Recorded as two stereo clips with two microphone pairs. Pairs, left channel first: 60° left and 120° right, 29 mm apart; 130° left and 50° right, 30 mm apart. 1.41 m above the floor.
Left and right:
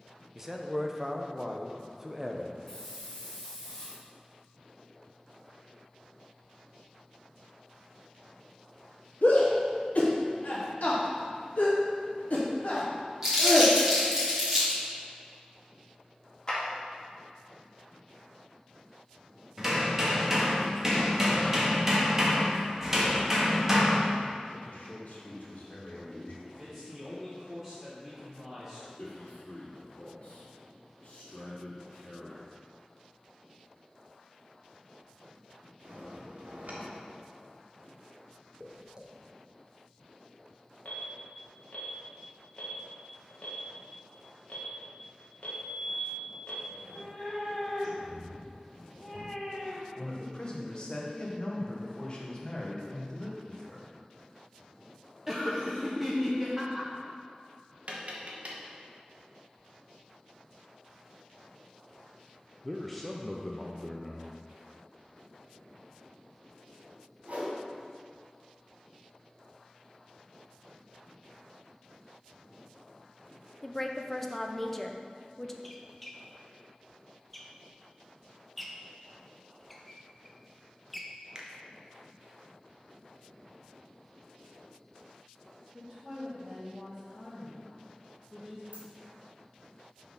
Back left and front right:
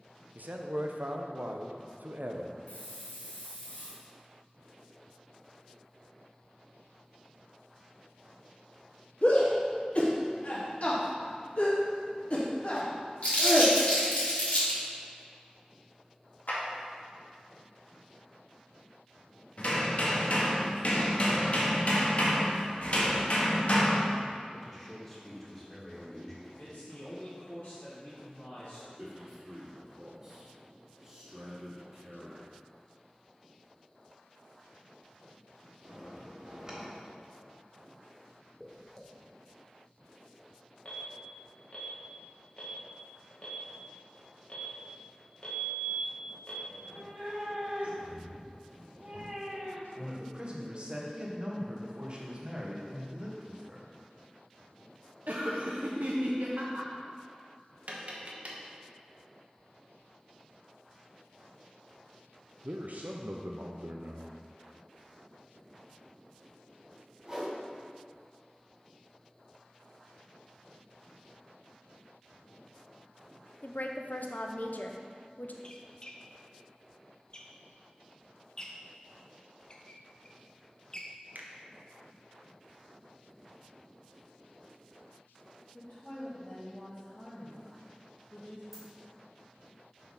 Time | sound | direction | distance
0.3 | a man speaking | 45° right | 0.7 m
2.7 | a hiss | 130° left | 2.5 m
9.2 | a shout | 90° left | 0.9 m
13.2 | crumpling | 170° left | 2.5 m
16.5 | a clap | 125° left | 1.8 m
19.6 | hammering | 165° left | 1.3 m
24.5 | a man speaking | 50° left | 1.8 m
26.4 | a man speaking | 155° left | 2 m
29.0 | a man speaking | 20° left | 2.5 m
35.8 | a bell | 110° right | 1.5 m
38.6 | footsteps | 160° right | 1.6 m
40.9 | an alarm | 85° left | 1.3 m
46.7 | a cat meowing | 15° right | 2.5 m
50.0 | a man speaking | 5° left | 1.2 m
55.3 | laughter | 40° right | 0.7 m
57.9 | tapping | 85° right | 1.2 m
62.6 | a man speaking | 25° right | 0.5 m
67.2 | a whoosh | 115° right | 2.0 m
73.6 | a woman speaking | 145° left | 0.6 m
75.6 | a squeak | 140° left | 0.5 m
81.3 | a finger snap | 60° right | 0.9 m
85.7 | a woman speaking | 160° left | 2.5 m
88.7 | a dropped coin | 140° right | 2 m